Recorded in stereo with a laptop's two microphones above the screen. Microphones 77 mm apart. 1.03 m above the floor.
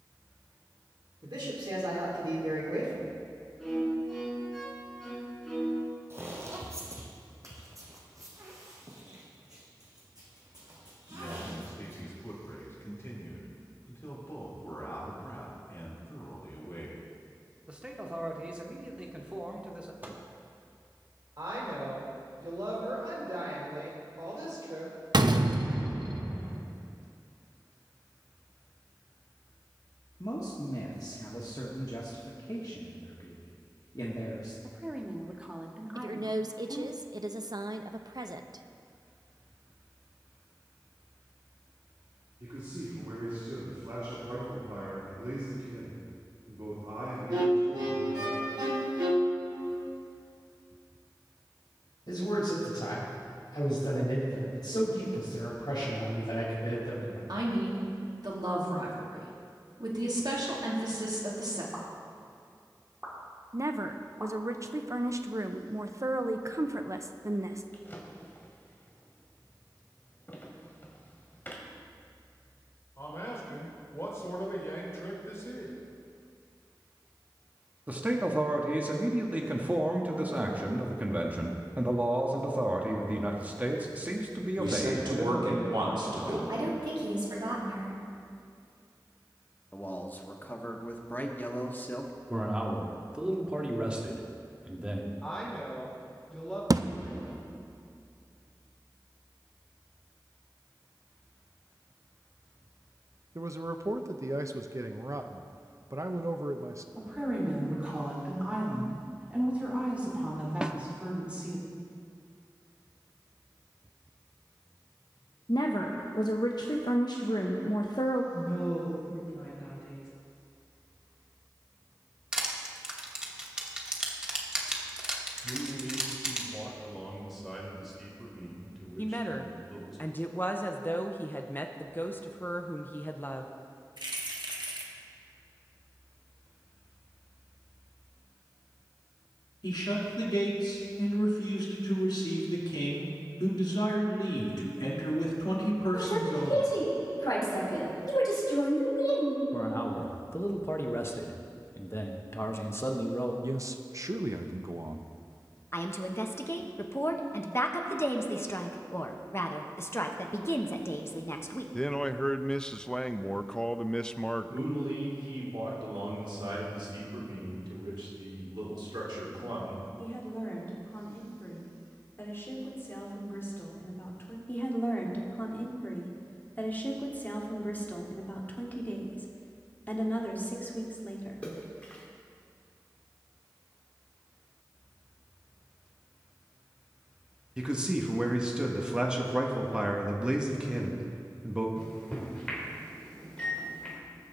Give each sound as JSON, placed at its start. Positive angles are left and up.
{"t": 1.2, "sound": "a man speaking", "side_deg": -80, "distance_m": 3.0}
{"t": 3.6, "sound": "a violin", "side_deg": 5, "distance_m": 4.0}
{"t": 6.1, "sound": "footsteps", "side_deg": -35, "distance_m": 2.5}
{"t": 11.1, "sound": "a man speaking", "side_deg": 35, "distance_m": 4.0}
{"t": 17.7, "sound": "a man speaking", "side_deg": -15, "distance_m": 1.1}
{"t": 20.0, "sound": "a microwave", "side_deg": -25, "distance_m": 1.6}
{"t": 21.4, "sound": "a woman speaking", "side_deg": -60, "distance_m": 3.0}
{"t": 25.1, "sound": "a door slam", "side_deg": -70, "distance_m": 0.8}
{"t": 30.2, "sound": "a man speaking", "side_deg": 55, "distance_m": 1.1}
{"t": 34.6, "sound": "a woman speaking", "side_deg": -15, "distance_m": 1.6}
{"t": 36.0, "sound": "a woman speaking", "side_deg": -60, "distance_m": 0.7}
{"t": 42.4, "sound": "a man speaking", "side_deg": -55, "distance_m": 2.5}
{"t": 47.3, "sound": "a violin", "side_deg": -65, "distance_m": 1.9}
{"t": 52.1, "sound": "a man speaking", "side_deg": 80, "distance_m": 3.0}
{"t": 57.3, "sound": "a woman speaking", "side_deg": -65, "distance_m": 2.5}
{"t": 61.7, "sound": "a pop", "side_deg": -20, "distance_m": 3.0}
{"t": 63.5, "sound": "a woman speaking", "side_deg": -40, "distance_m": 0.6}
{"t": 67.7, "sound": "a drawer", "side_deg": 25, "distance_m": 2.0}
{"t": 73.0, "sound": "a man speaking", "side_deg": 35, "distance_m": 3.5}
{"t": 77.9, "sound": "a man speaking", "side_deg": -20, "distance_m": 1.3}
{"t": 84.6, "sound": "a man speaking", "side_deg": -85, "distance_m": 2.5}
{"t": 86.5, "sound": "a woman speaking", "side_deg": -75, "distance_m": 2.5}
{"t": 89.7, "sound": "a man speaking", "side_deg": 25, "distance_m": 0.9}
{"t": 92.3, "sound": "a man speaking", "side_deg": -15, "distance_m": 2.0}
{"t": 95.2, "sound": "a woman speaking", "side_deg": 10, "distance_m": 3.5}
{"t": 96.7, "sound": "a thud", "side_deg": -50, "distance_m": 0.5}
{"t": 103.3, "sound": "a man speaking", "side_deg": -40, "distance_m": 0.7}
{"t": 107.0, "sound": "a woman speaking", "side_deg": -15, "distance_m": 4.0}
{"t": 110.6, "sound": "a snare drum", "side_deg": -10, "distance_m": 0.5}
{"t": 115.5, "sound": "a woman speaking", "side_deg": 65, "distance_m": 0.7}
{"t": 118.3, "sound": "a woman speaking", "side_deg": 20, "distance_m": 5.0}
{"t": 122.3, "sound": "crushing", "side_deg": -10, "distance_m": 1.0}
{"t": 125.4, "sound": "a man speaking", "side_deg": 0, "distance_m": 4.0}
{"t": 129.0, "sound": "a woman speaking", "side_deg": 25, "distance_m": 0.7}
{"t": 134.0, "sound": "keys jangling", "side_deg": -80, "distance_m": 1.3}
{"t": 139.6, "sound": "a man speaking", "side_deg": 75, "distance_m": 3.0}
{"t": 145.9, "sound": "a woman speaking", "side_deg": 55, "distance_m": 5.0}
{"t": 149.5, "sound": "a man speaking", "side_deg": 35, "distance_m": 1.3}
{"t": 153.4, "sound": "a man speaking", "side_deg": -45, "distance_m": 0.6}
{"t": 155.7, "sound": "a woman speaking", "side_deg": 35, "distance_m": 1.1}
{"t": 161.7, "sound": "a man speaking", "side_deg": 10, "distance_m": 0.6}
{"t": 164.5, "sound": "a man speaking", "side_deg": -80, "distance_m": 3.0}
{"t": 170.0, "sound": "a woman speaking", "side_deg": 30, "distance_m": 3.0}
{"t": 174.5, "sound": "a woman speaking", "side_deg": 25, "distance_m": 2.0}
{"t": 181.4, "sound": "a splash", "side_deg": 15, "distance_m": 2.5}
{"t": 187.6, "sound": "a man speaking", "side_deg": -10, "distance_m": 1.6}
{"t": 191.8, "sound": "a microwave", "side_deg": 15, "distance_m": 3.5}